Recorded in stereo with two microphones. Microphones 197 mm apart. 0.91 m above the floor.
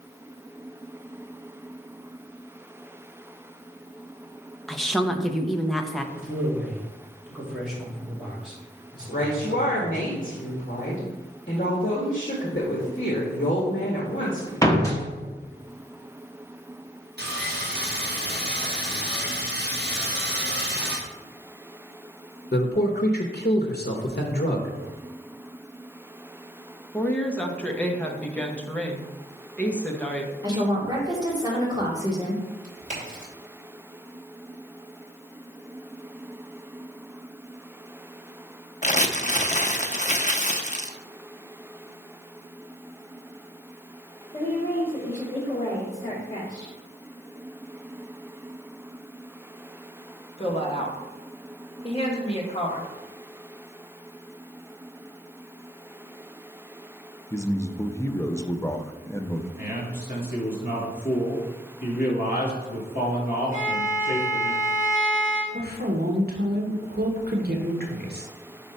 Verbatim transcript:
I shall not give you even that fact. Threw it away, took a fresh one from the box. Right you are, mate, he replied, and although he shook a bit with fear, the old man at once The poor creature killed herself with that drug. Four years after Ahab began to reign, Asa died. I shall want breakfast at seven o'clock, Susan. So he arranged that we should leap away and start fresh. Fill that out. He handed me a card. His musical heroes were born, and And since he was not a fool, he realized it was falling off and shaped again. For a long time, Bob could get no trace.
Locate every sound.
4.7 s a woman speaking: centre (ahead or behind), 0.7 m
6.2 s a man speaking: 5° right (ahead or behind), 2.5 m
9.1 s a woman speaking: 45° left (ahead or behind), 1.4 m
14.6 s a door slam: 15° left (ahead or behind), 1.3 m
17.2 s sawing: 55° right (ahead or behind), 1.6 m
22.5 s a man speaking: 55° left (ahead or behind), 0.7 m
26.9 s a woman speaking: 5° left (ahead or behind), 0.9 m
30.4 s a woman speaking: 20° right (ahead or behind), 2 m
32.6 s a crack: 40° right (ahead or behind), 3 m
38.8 s crumpling: 40° left (ahead or behind), 0.5 m
44.3 s a woman speaking: 20° left (ahead or behind), 3 m
50.4 s a woman speaking: 30° left (ahead or behind), 1.4 m
57.3 s a man speaking: 15° left (ahead or behind), 0.5 m
59.6 s a man speaking: 45° left (ahead or behind), 2.5 m
63.5 s a violin: 40° left (ahead or behind), 1.3 m
65.5 s a woman speaking: 55° right (ahead or behind), 1.2 m